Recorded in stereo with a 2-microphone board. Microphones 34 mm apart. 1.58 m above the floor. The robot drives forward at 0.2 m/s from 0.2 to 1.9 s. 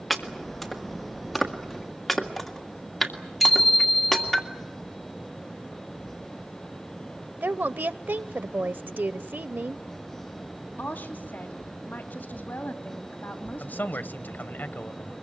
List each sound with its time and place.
0.1 s chopping: centre (ahead or behind), 1.8 m
3.4 s a bicycle bell: 5° right (ahead or behind), 3 m
7.4 s a woman speaking: 65° right (ahead or behind), 0.6 m
10.8 s a woman speaking: 60° left (ahead or behind), 2.5 m
13.6 s a man speaking: 65° left (ahead or behind), 0.9 m